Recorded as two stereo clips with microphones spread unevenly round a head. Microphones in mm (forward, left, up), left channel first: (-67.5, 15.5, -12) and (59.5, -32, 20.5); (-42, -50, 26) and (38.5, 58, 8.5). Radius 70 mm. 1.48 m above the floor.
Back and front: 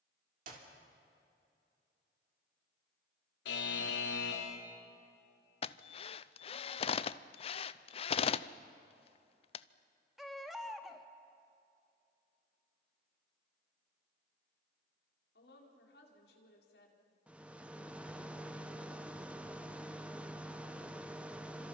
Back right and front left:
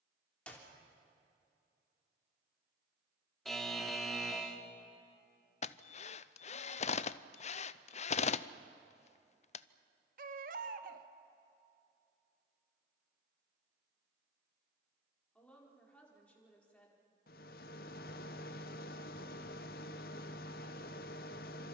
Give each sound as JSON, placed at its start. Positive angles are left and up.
{"t": 0.5, "sound": "a clap", "azimuth_deg": -45, "distance_m": 3.5}
{"t": 3.5, "sound": "a buzzer", "azimuth_deg": 145, "distance_m": 2.5}
{"t": 5.6, "sound": "a drill", "azimuth_deg": -170, "distance_m": 0.5}
{"t": 10.2, "sound": "a baby crying", "azimuth_deg": 55, "distance_m": 1.1}
{"t": 15.3, "sound": "a woman speaking", "azimuth_deg": 155, "distance_m": 4.5}
{"t": 17.3, "sound": "a rattle", "azimuth_deg": -100, "distance_m": 0.8}